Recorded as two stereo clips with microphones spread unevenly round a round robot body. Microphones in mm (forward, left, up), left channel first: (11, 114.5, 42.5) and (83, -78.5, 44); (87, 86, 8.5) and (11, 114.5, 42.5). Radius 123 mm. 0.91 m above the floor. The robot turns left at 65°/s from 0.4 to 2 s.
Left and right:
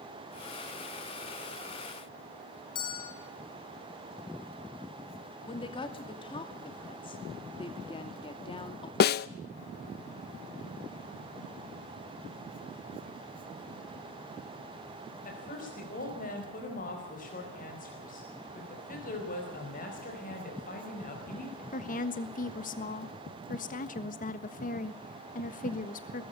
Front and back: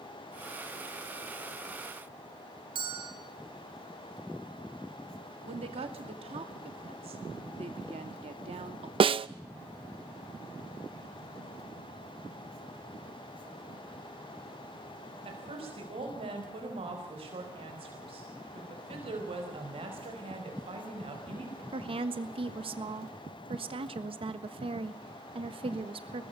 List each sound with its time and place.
2.8 s a bell: 175° right, 2 m
5.5 s a woman speaking: straight behind, 2 m
9.0 s a snare drum: 140° left, 0.5 m
15.2 s a woman speaking: 165° left, 4.5 m
21.7 s a woman speaking: 150° left, 1.3 m